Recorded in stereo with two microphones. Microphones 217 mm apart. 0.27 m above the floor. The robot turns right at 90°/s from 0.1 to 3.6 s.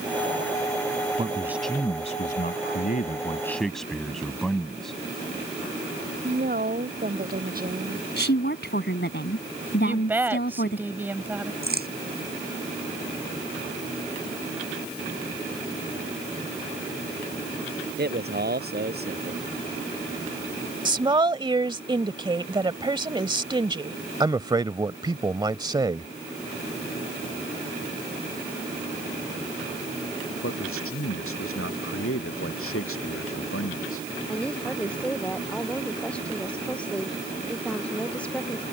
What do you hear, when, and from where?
1.2 s a man speaking: 40° right; by 5.0 s 175° left
6.2 s a woman speaking: 45° right (ahead or behind)
8.2 s a woman speaking: 55° left (ahead or behind)
9.8 s a woman speaking: 10° right (ahead or behind)
11.6 s a crack: 45° right (ahead or behind)
18.0 s a man speaking: 50° right (ahead or behind)
20.9 s a woman speaking: 20° right (ahead or behind)
24.2 s a man speaking: 20° right (ahead or behind)
30.4 s a man speaking: 85° left
34.3 s a woman speaking: 5° left (ahead or behind)